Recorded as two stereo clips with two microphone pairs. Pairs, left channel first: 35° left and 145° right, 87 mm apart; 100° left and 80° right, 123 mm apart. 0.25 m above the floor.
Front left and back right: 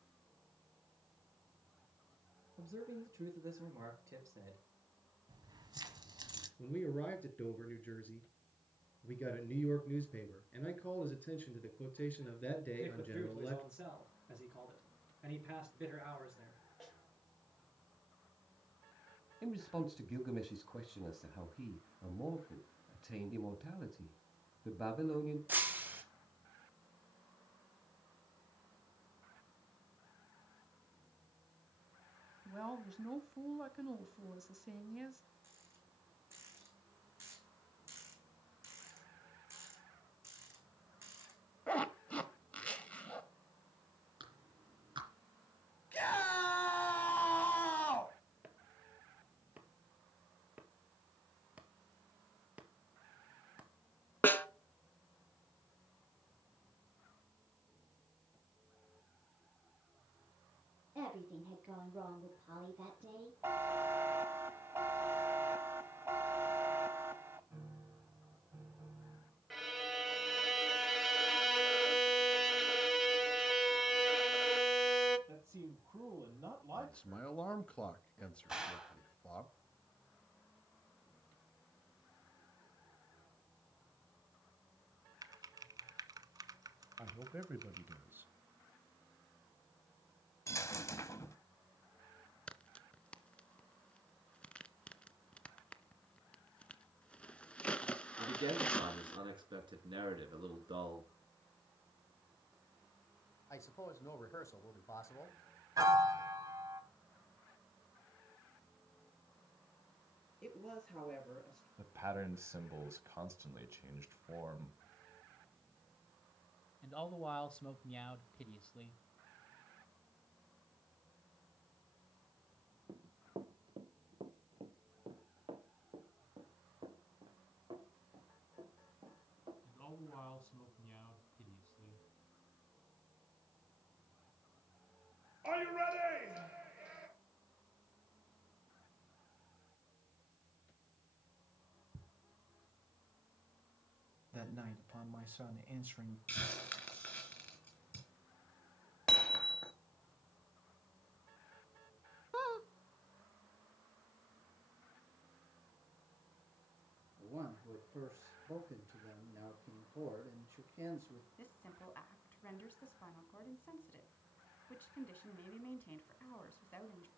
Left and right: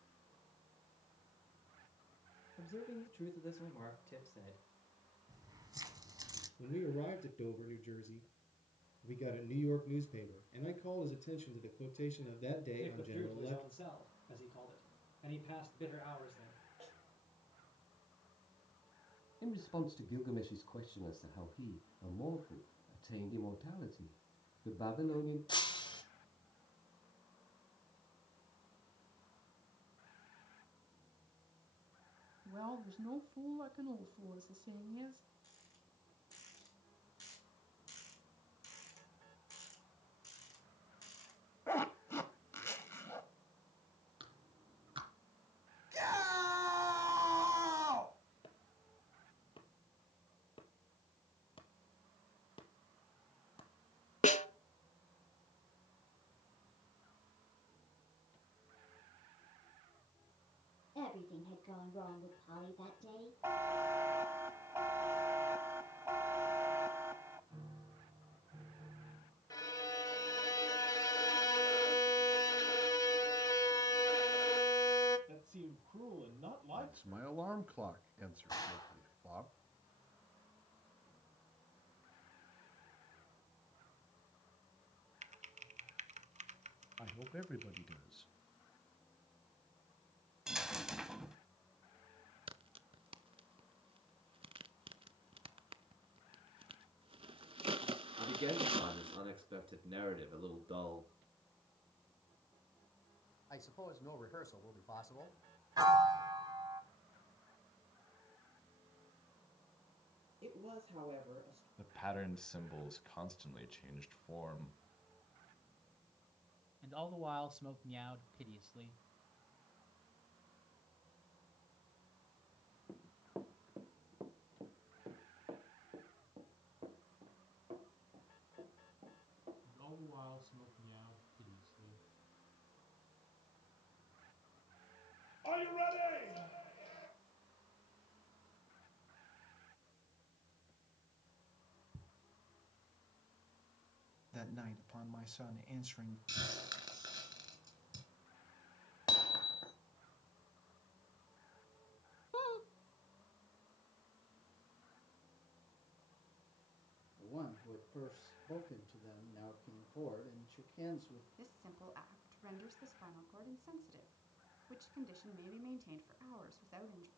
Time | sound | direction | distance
2.6 | a man speaking | 165° left | 6 m
5.3 | keys jangling | 135° right | 1.3 m
6.6 | a man speaking | 110° left | 3.5 m
12.8 | a man speaking | 140° left | 5 m
16.8 | a snare drum | 55° right | 6 m
19.4 | a man speaking | 130° left | 1.6 m
25.5 | breaking glass | 150° left | 0.8 m
32.5 | a woman speaking | 55° right | 2.0 m
35.4 | a rattle | 155° left | 3.5 m
41.7 | a zipper | 75° left | 1.1 m
44.2 | a clap | 125° right | 3.5 m
45.9 | a scream | 25° right | 2.5 m
48.4 | chopping | 145° left | 1.7 m
54.2 | a snare drum | 105° left | 0.8 m
61.0 | a woman speaking | 150° left | 5 m
63.4 | a buzzer | 125° right | 0.9 m
67.5 | a piano | 105° right | 1.9 m
69.5 | a violin | 125° left | 1.3 m
75.3 | a man speaking | 80° right | 7 m
76.8 | a man speaking | 20° right | 1.0 m
78.5 | a gunshot | 140° left | 2.0 m
85.2 | typing on a keyboard | 100° right | 0.7 m
87.0 | a man speaking | straight behind | 1.1 m
90.5 | a dropped coin | straight ahead | 0.8 m
92.5 | a crack | 40° right | 0.6 m
98.2 | a man speaking | 125° right | 4 m
103.5 | a man speaking | 55° left | 1.2 m
105.8 | a piano | 125° right | 1.8 m
110.4 | a woman speaking | 45° right | 5.5 m
111.8 | a man speaking | straight behind | 1.6 m
116.8 | a man speaking | 10° right | 1.0 m
122.9 | running footsteps | 175° left | 0.9 m
129.7 | a man speaking | 40° right | 3 m
135.4 | a shout | 140° left | 4.5 m
141.9 | ticking | 100° right | 3 m
144.3 | a man speaking | 160° right | 1.7 m
146.3 | a hiss | 30° right | 3 m
149.1 | hammering | 110° left | 1.4 m
152.3 | a squeak | 130° left | 0.9 m
157.2 | a man speaking | 160° left | 5 m
161.4 | a woman speaking | 25° right | 1.9 m